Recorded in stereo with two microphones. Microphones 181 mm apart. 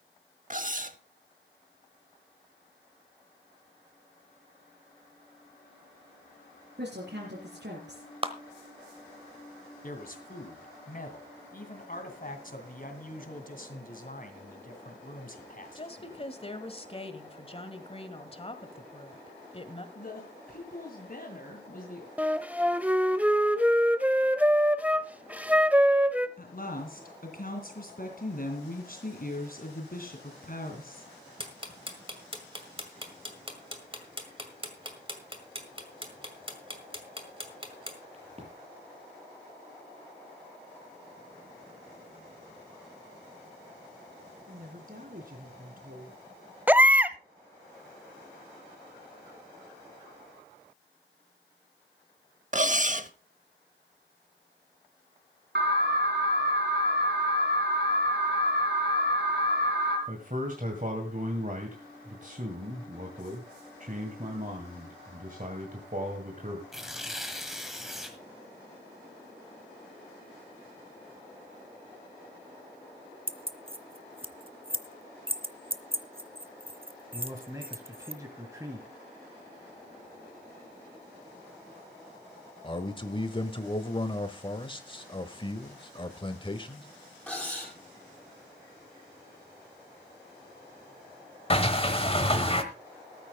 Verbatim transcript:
Crystal counted the straps. There was food, metal, even artifacts of the unusual distant design in the different rooms he passed. Just through. Because there was skating for Johnny Green on top of the group, it mu- the People's Banner was the... At last, accounts respecting them reached the ears of the Bishop of Paris. At first I thought of doing right, but soon, luckily, changed my mind and decided to follow the curve. We must make a strategic retreat. Are we to leave them to overrun our forests, our fields, our plantations?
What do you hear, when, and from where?
0.5 s cutlery clinking: 45° right (ahead or behind), 0.7 m
6.8 s a woman speaking: 80° right, 4 m
8.2 s a clap: 30° right (ahead or behind), 1.0 m
9.8 s a man speaking: 50° left (ahead or behind), 2.5 m
15.8 s a woman speaking: 30° left (ahead or behind), 1.5 m
19.9 s a woman speaking: 55° left (ahead or behind), 2.5 m
22.2 s a flute: 10° right (ahead or behind), 0.6 m
26.4 s a woman speaking: 55° left (ahead or behind), 2.5 m
31.4 s ticking: 30° right (ahead or behind), 1.8 m
38.1 s a crack: 35° right (ahead or behind), 7 m
44.5 s a woman speaking: 50° right (ahead or behind), 3 m
46.7 s a baby crying: 10° right (ahead or behind), 0.6 m
52.5 s cutlery clinking: 45° right (ahead or behind), 0.6 m
55.5 s an alarm: 80° right, 7 m
60.1 s a man speaking: 45° right (ahead or behind), 2 m
66.7 s tearing paper: centre (ahead or behind), 2 m
73.3 s keys jangling: 30° right (ahead or behind), 0.7 m
77.1 s a man speaking: 20° right (ahead or behind), 2.0 m
82.6 s a man speaking: 30° left (ahead or behind), 1.1 m
87.3 s cutlery clinking: 5° left (ahead or behind), 5 m
91.5 s a sliding door: 30° left (ahead or behind), 1.0 m